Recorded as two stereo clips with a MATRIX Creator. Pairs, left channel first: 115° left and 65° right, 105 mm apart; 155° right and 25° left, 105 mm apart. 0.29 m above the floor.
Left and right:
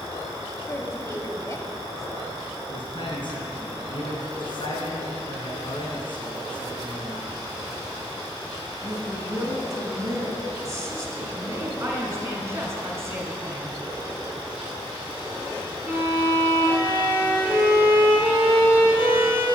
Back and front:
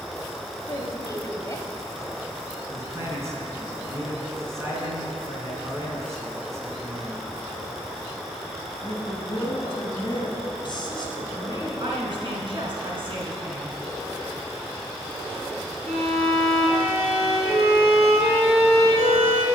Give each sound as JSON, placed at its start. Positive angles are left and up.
{"t": 0.7, "sound": "a woman speaking", "azimuth_deg": 160, "distance_m": 1.4}
{"t": 2.7, "sound": "a man speaking", "azimuth_deg": 85, "distance_m": 3.5}
{"t": 8.8, "sound": "a woman speaking", "azimuth_deg": -115, "distance_m": 2.5}
{"t": 11.8, "sound": "a woman speaking", "azimuth_deg": -5, "distance_m": 3.0}
{"t": 15.9, "sound": "a violin", "azimuth_deg": 5, "distance_m": 4.0}